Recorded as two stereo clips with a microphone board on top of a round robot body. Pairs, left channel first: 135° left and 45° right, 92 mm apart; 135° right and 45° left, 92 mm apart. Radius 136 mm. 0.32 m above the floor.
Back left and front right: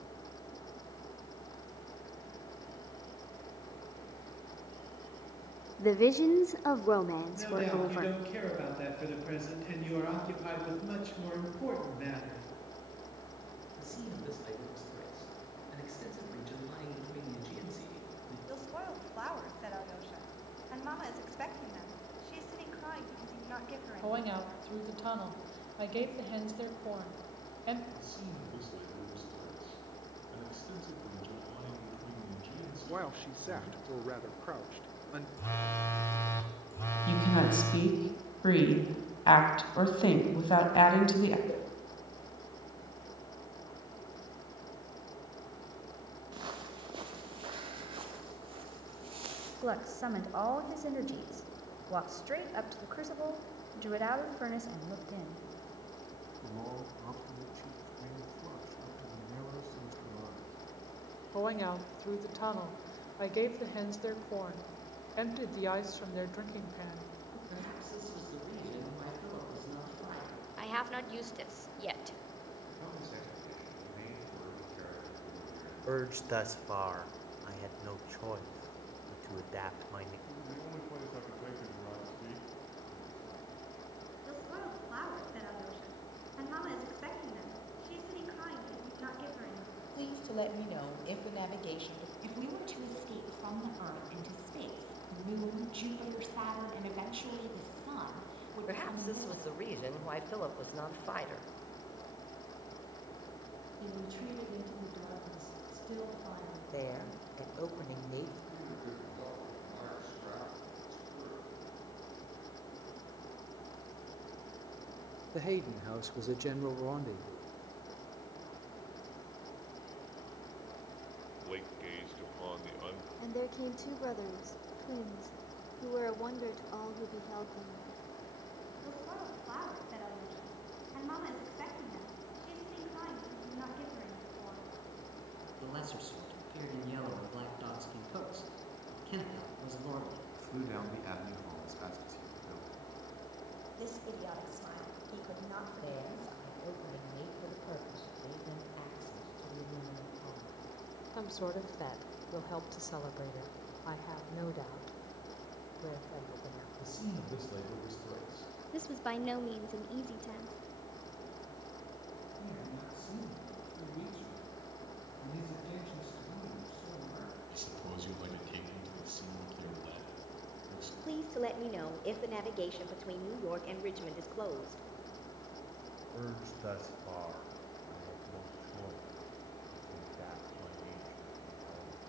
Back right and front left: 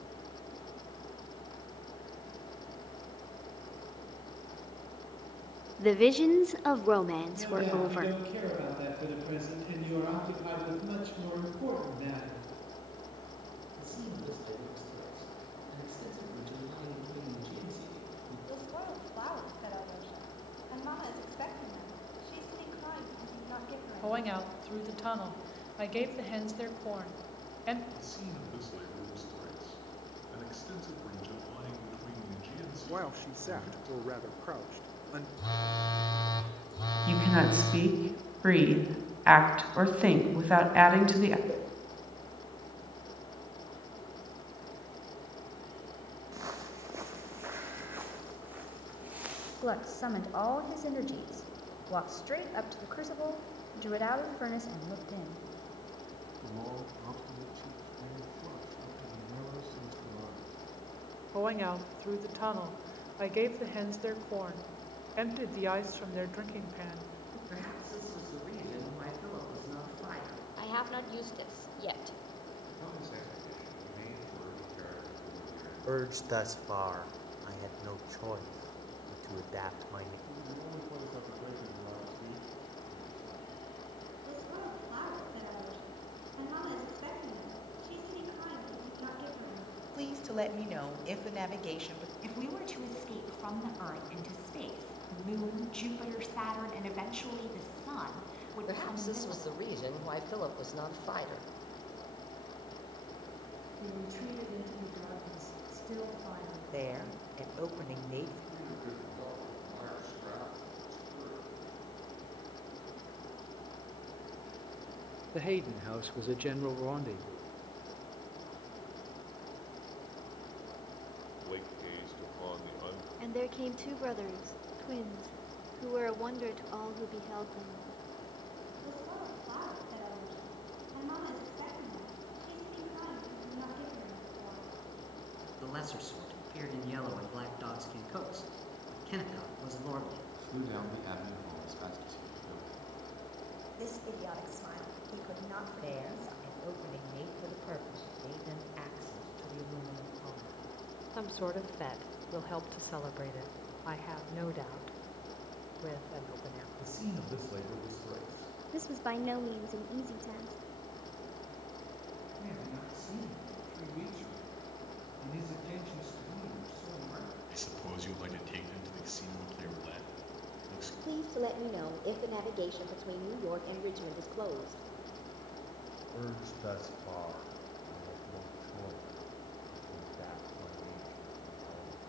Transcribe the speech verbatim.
The visions of romance No were doubt you over. don't care about that for the present, and you are occupied with much more important matters. The scene of this visit was this: an extensive region lying between the Aegean Sea and You'll spoil the flowers, said Alyosha. And Mama is expecting them. She's sitting crying because you did not give her any. Going out through the tunnel, I gave the hens their corn. And the scene of this visit was this: an extensive region lying between the Aegean Sea. While she sat, or rather crouched, un- You cannot speak, breathe, act, or think without adding to the Gluck summoned all his energies, walked straight up to the crucible, drew it out of the furnace, and looked in. The long, obstinate cheeks gleamed flush up to the narrow, sinister eyes. Going out through the tunnel, I gave the hens their corn, emptied the ice from their drinking pan. Perhaps this was the reason why Philip was not fired. I have not used this yet. Upon this expedition, he made for a character familiar. Urged thus far, I had no choice but to adapt my nickname. This is the only place I could take him last week. You'll spoil the flowers, said Alyosha. And Mama is expecting them. She's sitting crying because you did not give her any. Pleased to let you know if the navigation... If we were to escape from the Earth into space, the Moon, Jupiter, Saturn, and eventually the Sun would... Perhaps this was the reason why Philip was not fired. He retreated into the darkness, still firing. There, an opening made... The Hayden house was a general rendezvous. Blake gazed upon the un... And there came two brothers, twins, who were a wonder to all who beheld them. You'll spoil the flowers, said Alyosha. And Mama is expecting them. She's sitting crying because you did not give her any before. The lesser sort appeared in yellow and black dogskin coats. Kennicott was an orderly. Flew down the avenue home as fast as he could go. This idiotic smile, he could not forget. An opening made for the purpose gave them access to the aluminum hall. Some sort of fete will help to celebrate it, I have no doubt, with an open air. The scene of this labor was this. This was by no means an easy task. I have not seen him for three weeks ago, and his attentions to me were so marked. I suppose you'd like to take him to the scene Clairvoyant. Please to let me know if the navigation between New York and Richmond is closed. Urged thus far, I have no choice but to adapt my nature to reality.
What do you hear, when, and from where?
5.8 s a woman speaking: 140° left, 0.9 m
7.3 s a man speaking: 55° left, 9 m
13.8 s a man speaking: 50° left, 9 m
18.5 s a woman speaking: 130° right, 3 m
24.0 s a woman speaking: 45° right, 3 m
27.9 s a man speaking: 45° right, 7 m
32.9 s a man speaking: 15° left, 1.3 m
35.4 s a phone buzzing: 170° right, 2 m
37.1 s a woman speaking: 120° left, 4 m
41.5 s a whoosh: 150° left, 7 m
46.3 s footsteps: 5° right, 2.5 m; by 49.5 s 30° right, 5 m
49.6 s a woman speaking: 90° right, 1.9 m
56.4 s a man speaking: 10° left, 3 m
61.3 s a woman speaking: 100° left, 1.7 m
67.5 s a woman speaking: 25° right, 7 m
70.6 s a woman speaking: 135° right, 1.6 m
72.8 s a man speaking: 90° right, 7.5 m
75.9 s a man speaking: 10° left, 1.7 m
80.3 s a man speaking: 60° left, 2.5 m
84.2 s a woman speaking: 30° left, 6 m
89.9 s a woman speaking: 130° left, 2.5 m
92.2 s a woman speaking: 55° right, 4 m
98.7 s a woman speaking: 160° right, 2 m
103.8 s a woman speaking: 10° right, 6 m
106.7 s a woman speaking: 100° left, 2 m
108.5 s a man speaking: 5° right, 9 m
115.3 s a man speaking: 20° right, 1.2 m
121.5 s a man speaking: 120° right, 1.6 m
123.2 s a woman speaking: 120° left, 1.1 m
128.8 s a woman speaking: 35° left, 3.5 m
135.6 s a man speaking: 40° right, 5 m
140.3 s a man speaking: 10° left, 4.5 m
143.8 s a woman speaking: 10° right, 3 m
145.8 s a woman speaking: 120° left, 2.5 m
151.2 s a woman speaking: 155° left, 1.6 m
156.8 s a man speaking: 105° left, 2.5 m
158.7 s a woman speaking: 70° left, 0.9 m
162.4 s a man speaking: 140° left, 4.5 m
167.5 s a man speaking: 50° right, 4 m
171.0 s a woman speaking: 60° left, 1.5 m
176.1 s a man speaking: 95° right, 2 m